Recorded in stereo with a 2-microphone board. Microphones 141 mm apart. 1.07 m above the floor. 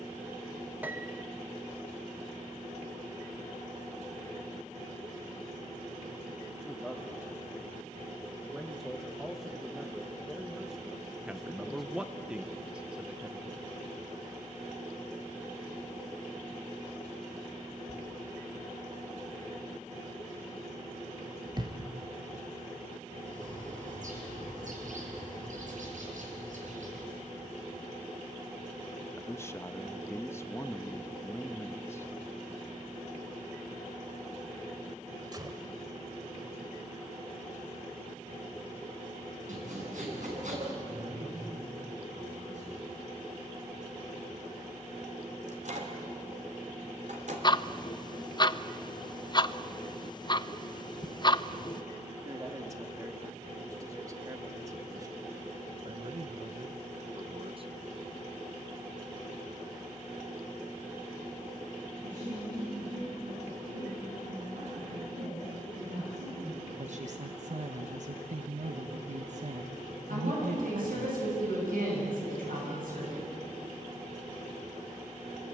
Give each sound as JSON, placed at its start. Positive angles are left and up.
{"t": 0.8, "sound": "a piano", "side_deg": -10, "distance_m": 0.9}
{"t": 6.6, "sound": "a man speaking", "side_deg": 0, "distance_m": 1.4}
{"t": 11.3, "sound": "a man speaking", "side_deg": -5, "distance_m": 0.9}
{"t": 17.9, "sound": "a thud", "side_deg": -30, "distance_m": 2.0}
{"t": 23.2, "sound": "a bird", "side_deg": -65, "distance_m": 5.0}
{"t": 29.2, "sound": "a man speaking", "side_deg": 20, "distance_m": 1.1}
{"t": 35.3, "sound": "a gunshot", "side_deg": -30, "distance_m": 1.5}
{"t": 39.5, "sound": "sawing", "side_deg": -60, "distance_m": 7.5}
{"t": 40.8, "sound": "a man speaking", "side_deg": -60, "distance_m": 8.5}
{"t": 45.5, "sound": "a microwave", "side_deg": -60, "distance_m": 3.0}
{"t": 47.4, "sound": "ticking", "side_deg": 30, "distance_m": 0.5}
{"t": 52.2, "sound": "a man speaking", "side_deg": -25, "distance_m": 2.0}
{"t": 55.8, "sound": "a man speaking", "side_deg": -40, "distance_m": 0.8}
{"t": 62.0, "sound": "a woman speaking", "side_deg": -85, "distance_m": 9.0}
{"t": 66.8, "sound": "a woman speaking", "side_deg": -60, "distance_m": 1.1}
{"t": 70.1, "sound": "a woman speaking", "side_deg": -85, "distance_m": 7.0}